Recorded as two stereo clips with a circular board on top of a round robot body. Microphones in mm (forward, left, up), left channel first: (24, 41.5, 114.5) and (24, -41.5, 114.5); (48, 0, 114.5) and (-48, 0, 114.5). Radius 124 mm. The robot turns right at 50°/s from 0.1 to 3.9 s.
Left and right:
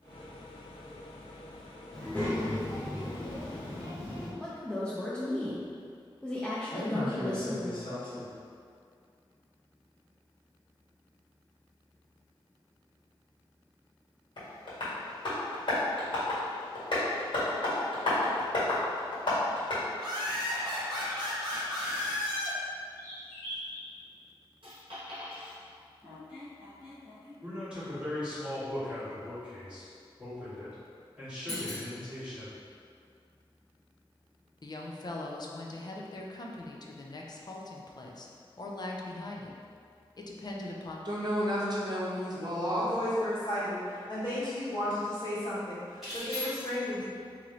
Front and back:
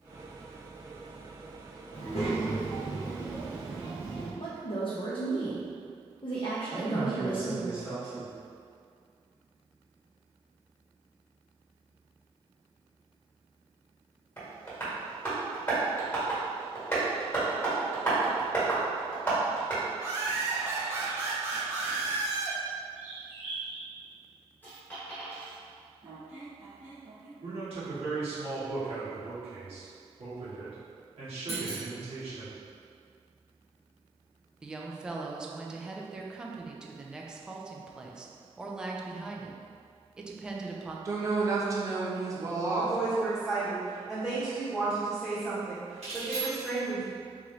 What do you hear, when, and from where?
1.9 s a child speaking: 5° left, 1.5 m; by 4.3 s 105° left, 1.5 m
4.4 s a woman speaking: 10° left, 0.8 m
6.7 s a man speaking: 100° left, 1.6 m
14.4 s tapping: 70° left, 1.8 m
20.0 s laughter: 125° right, 1.4 m
23.0 s a bird: 155° left, 1.8 m
24.6 s a dropped coin: 70° right, 1.1 m
26.0 s a squeak: 165° right, 2.0 m
27.4 s a man speaking: 170° right, 2.0 m
31.5 s a clunk: 170° left, 1.9 m
34.6 s a woman speaking: 100° left, 0.6 m
41.0 s a woman speaking: 125° right, 0.9 m
42.8 s a woman speaking: 95° left, 1.6 m
46.0 s keys jangling: straight behind, 2.0 m